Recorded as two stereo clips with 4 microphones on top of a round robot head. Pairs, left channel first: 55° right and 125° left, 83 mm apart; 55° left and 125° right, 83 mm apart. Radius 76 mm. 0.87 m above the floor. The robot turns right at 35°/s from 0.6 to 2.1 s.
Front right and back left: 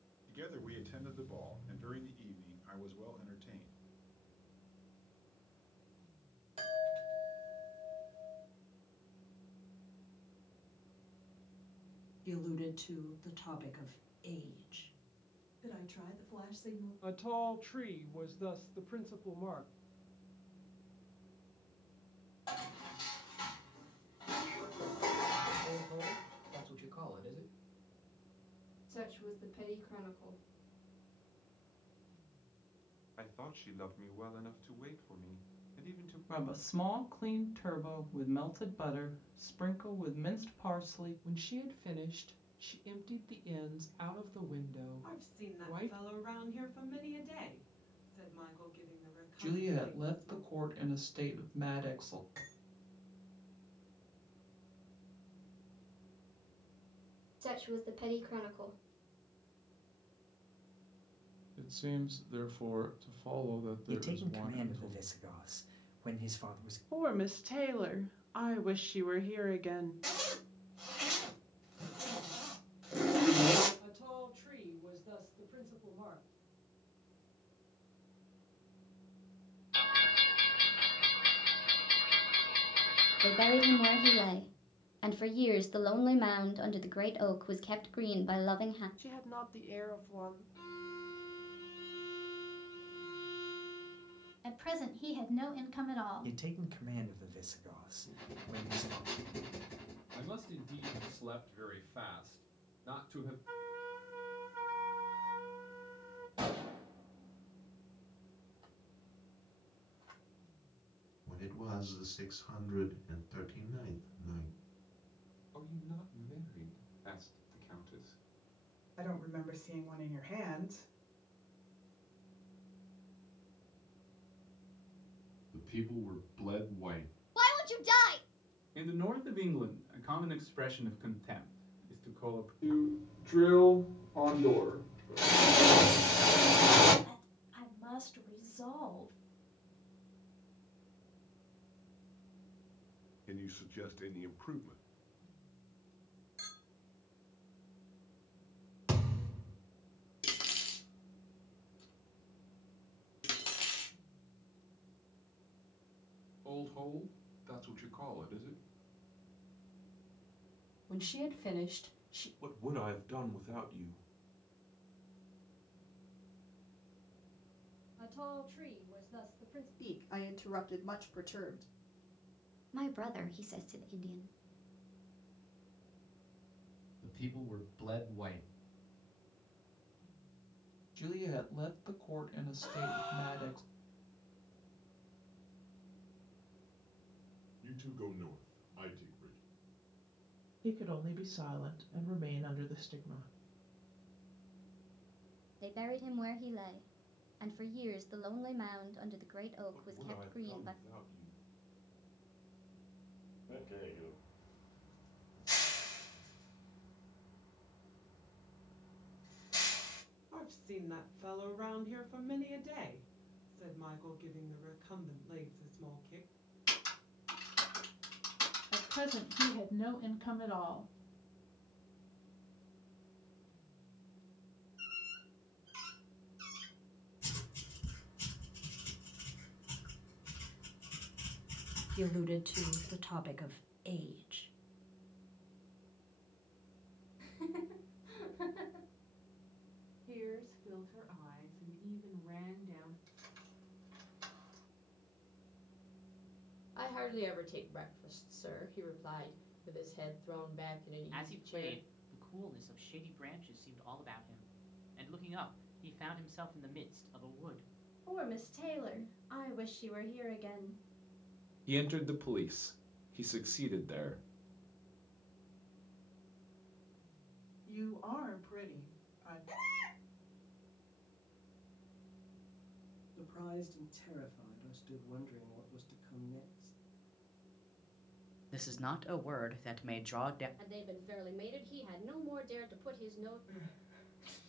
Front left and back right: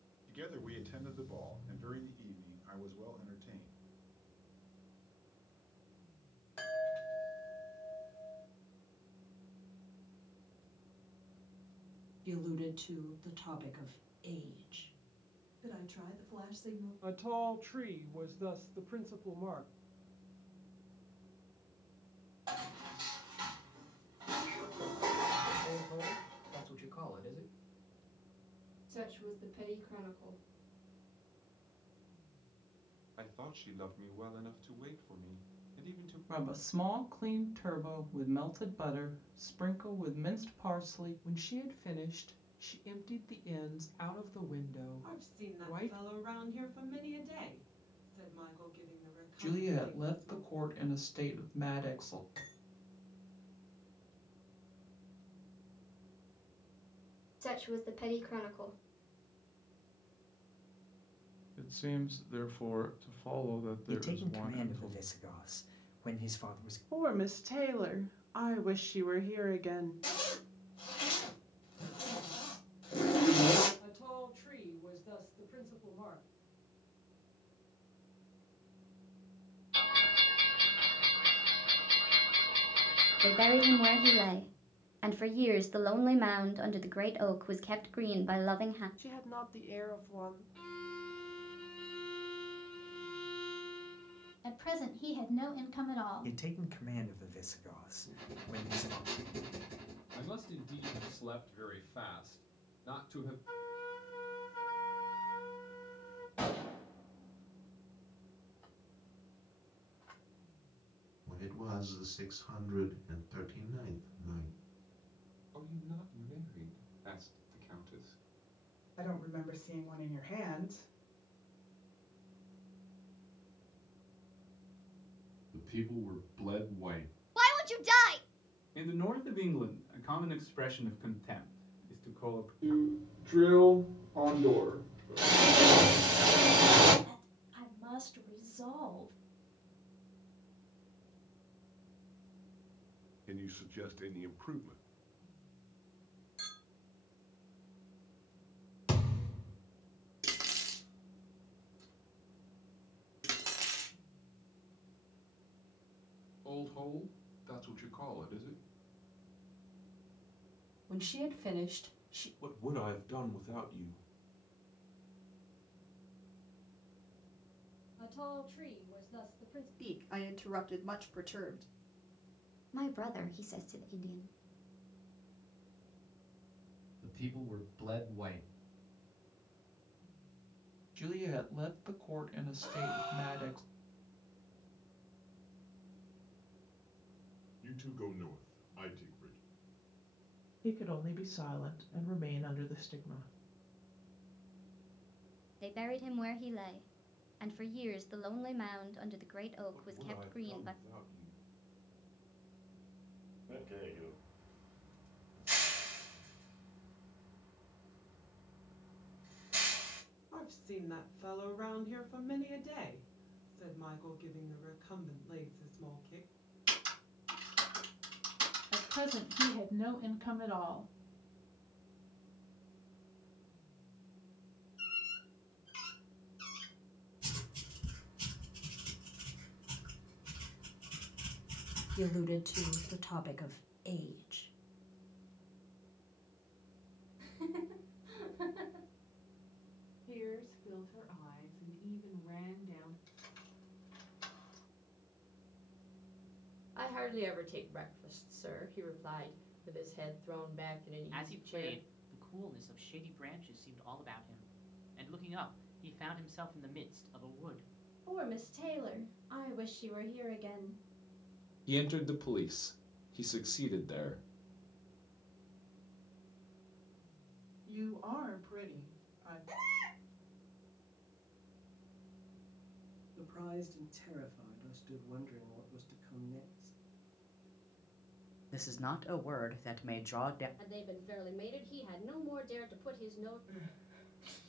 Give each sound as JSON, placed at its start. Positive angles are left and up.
{"t": 0.3, "sound": "a man speaking", "azimuth_deg": 170, "distance_m": 0.9}
{"t": 6.6, "sound": "a chime", "azimuth_deg": 125, "distance_m": 1.0}
{"t": 12.2, "sound": "a woman speaking", "azimuth_deg": -110, "distance_m": 1.6}
{"t": 15.6, "sound": "a woman speaking", "azimuth_deg": -95, "distance_m": 2.5}
{"t": 17.0, "sound": "a woman speaking", "azimuth_deg": -110, "distance_m": 0.6}
{"t": 22.5, "sound": "dishes clattering", "azimuth_deg": -90, "distance_m": 1.7}
{"t": 25.6, "sound": "a woman speaking", "azimuth_deg": 110, "distance_m": 1.6}
{"t": 28.9, "sound": "a woman speaking", "azimuth_deg": -110, "distance_m": 2.5}
{"t": 33.2, "sound": "a man speaking", "azimuth_deg": -120, "distance_m": 0.8}
{"t": 36.3, "sound": "a woman speaking", "azimuth_deg": -100, "distance_m": 0.9}
{"t": 41.2, "sound": "a woman speaking", "azimuth_deg": 100, "distance_m": 0.8}
{"t": 45.0, "sound": "a woman speaking", "azimuth_deg": -115, "distance_m": 2.0}
{"t": 49.4, "sound": "a woman speaking", "azimuth_deg": 100, "distance_m": 1.3}
{"t": 52.4, "sound": "cutlery clinking", "azimuth_deg": 65, "distance_m": 1.4}
{"t": 57.4, "sound": "a woman speaking", "azimuth_deg": 125, "distance_m": 1.1}
{"t": 61.6, "sound": "a man speaking", "azimuth_deg": 125, "distance_m": 0.6}
{"t": 63.9, "sound": "a man speaking", "azimuth_deg": 90, "distance_m": 0.7}
{"t": 66.9, "sound": "a woman speaking", "azimuth_deg": -165, "distance_m": 0.8}
{"t": 70.0, "sound": "a zipper", "azimuth_deg": 40, "distance_m": 0.9}
{"t": 73.8, "sound": "a woman speaking", "azimuth_deg": 95, "distance_m": 2.0}
{"t": 79.7, "sound": "a bell", "azimuth_deg": -100, "distance_m": 2.5}
{"t": 83.2, "sound": "a woman speaking", "azimuth_deg": -65, "distance_m": 0.6}
{"t": 89.0, "sound": "a woman speaking", "azimuth_deg": 0, "distance_m": 0.6}
{"t": 90.5, "sound": "a violin", "azimuth_deg": -25, "distance_m": 0.7}
{"t": 94.4, "sound": "a woman speaking", "azimuth_deg": 45, "distance_m": 1.3}
{"t": 96.2, "sound": "a man speaking", "azimuth_deg": 110, "distance_m": 0.7}
{"t": 98.0, "sound": "breathing", "azimuth_deg": -125, "distance_m": 1.7}
{"t": 100.1, "sound": "a man speaking", "azimuth_deg": 80, "distance_m": 0.8}
{"t": 103.5, "sound": "a flute", "azimuth_deg": 70, "distance_m": 1.4}
{"t": 106.4, "sound": "a gunshot", "azimuth_deg": 125, "distance_m": 0.7}
{"t": 111.3, "sound": "a man speaking", "azimuth_deg": -85, "distance_m": 2.5}
{"t": 115.5, "sound": "a man speaking", "azimuth_deg": -95, "distance_m": 2.0}
{"t": 119.0, "sound": "a woman speaking", "azimuth_deg": 65, "distance_m": 1.2}
{"t": 125.5, "sound": "a man speaking", "azimuth_deg": -80, "distance_m": 3.0}
{"t": 127.4, "sound": "a shout", "azimuth_deg": -40, "distance_m": 0.5}
{"t": 128.8, "sound": "a man speaking", "azimuth_deg": 90, "distance_m": 2.0}
{"t": 132.6, "sound": "a drill", "azimuth_deg": -105, "distance_m": 2.0}
{"t": 137.0, "sound": "a woman speaking", "azimuth_deg": -125, "distance_m": 1.5}
{"t": 143.3, "sound": "a man speaking", "azimuth_deg": -90, "distance_m": 0.5}
{"t": 146.4, "sound": "a clink", "azimuth_deg": 65, "distance_m": 1.0}
{"t": 148.9, "sound": "a thud", "azimuth_deg": 60, "distance_m": 1.2}
{"t": 150.2, "sound": "cutlery clinking", "azimuth_deg": -70, "distance_m": 0.7}
{"t": 156.4, "sound": "a woman speaking", "azimuth_deg": 75, "distance_m": 1.6}
{"t": 160.9, "sound": "a woman speaking", "azimuth_deg": -90, "distance_m": 2.0}
{"t": 162.4, "sound": "a man speaking", "azimuth_deg": 55, "distance_m": 1.4}
{"t": 168.0, "sound": "a woman speaking", "azimuth_deg": 60, "distance_m": 1.7}
{"t": 169.8, "sound": "a woman speaking", "azimuth_deg": -40, "distance_m": 0.7}
{"t": 172.7, "sound": "a woman speaking", "azimuth_deg": 50, "distance_m": 0.9}
{"t": 177.0, "sound": "a man speaking", "azimuth_deg": -85, "distance_m": 3.0}
{"t": 181.0, "sound": "a woman speaking", "azimuth_deg": -50, "distance_m": 1.1}
{"t": 182.6, "sound": "a gasp", "azimuth_deg": -120, "distance_m": 1.8}
{"t": 187.6, "sound": "a man speaking", "azimuth_deg": 125, "distance_m": 1.0}
{"t": 190.6, "sound": "a woman speaking", "azimuth_deg": 110, "distance_m": 0.6}
{"t": 195.6, "sound": "a woman speaking", "azimuth_deg": 150, "distance_m": 0.5}
{"t": 199.7, "sound": "a man speaking", "azimuth_deg": -120, "distance_m": 1.4}
{"t": 203.5, "sound": "a rattle", "azimuth_deg": -65, "distance_m": 1.3}
{"t": 210.3, "sound": "a woman speaking", "azimuth_deg": 90, "distance_m": 1.9}
{"t": 216.7, "sound": "typing on a keyboard", "azimuth_deg": -105, "distance_m": 2.5}
{"t": 218.7, "sound": "a woman speaking", "azimuth_deg": -75, "distance_m": 1.7}
{"t": 224.8, "sound": "a squeak", "azimuth_deg": 70, "distance_m": 2.5}
{"t": 227.2, "sound": "writing", "azimuth_deg": -115, "distance_m": 3.0}
{"t": 232.0, "sound": "a woman speaking", "azimuth_deg": 65, "distance_m": 0.7}
{"t": 237.2, "sound": "laughter", "azimuth_deg": -95, "distance_m": 2.0}
{"t": 240.1, "sound": "a woman speaking", "azimuth_deg": 70, "distance_m": 1.0}
{"t": 243.1, "sound": "keys jangling", "azimuth_deg": 90, "distance_m": 1.6}
{"t": 246.8, "sound": "a woman speaking", "azimuth_deg": -65, "distance_m": 1.1}
{"t": 251.1, "sound": "a man speaking", "azimuth_deg": 180, "distance_m": 0.9}
{"t": 258.1, "sound": "a woman speaking", "azimuth_deg": -130, "distance_m": 1.3}
{"t": 261.7, "sound": "a man speaking", "azimuth_deg": 65, "distance_m": 0.7}
{"t": 267.7, "sound": "a woman speaking", "azimuth_deg": -110, "distance_m": 2.5}
{"t": 269.5, "sound": "a baby crying", "azimuth_deg": -75, "distance_m": 0.9}
{"t": 273.2, "sound": "a man speaking", "azimuth_deg": -75, "distance_m": 2.0}
{"t": 278.5, "sound": "a man speaking", "azimuth_deg": 20, "distance_m": 0.6}
{"t": 280.6, "sound": "a woman speaking", "azimuth_deg": 85, "distance_m": 1.9}
{"t": 283.5, "sound": "crying", "azimuth_deg": -110, "distance_m": 2.5}